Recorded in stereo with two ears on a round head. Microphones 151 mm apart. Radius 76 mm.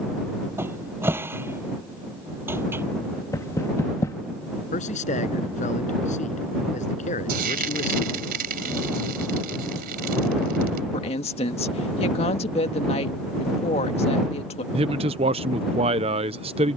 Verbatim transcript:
Percy staggered and fell into a seat as the carriage virtuously. For instance, he had gone to bed the night before exactly at twelve. The hypnotist watched him with wide eyes, steadied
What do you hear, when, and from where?
0.6 s a cupboard door: 15° right (ahead or behind)
3.3 s knocking: 20° left (ahead or behind)
4.7 s a man speaking: 45° left (ahead or behind)
7.3 s frying: 60° right (ahead or behind)
10.9 s a woman speaking: 35° left (ahead or behind)
14.7 s a man speaking: 35° right (ahead or behind)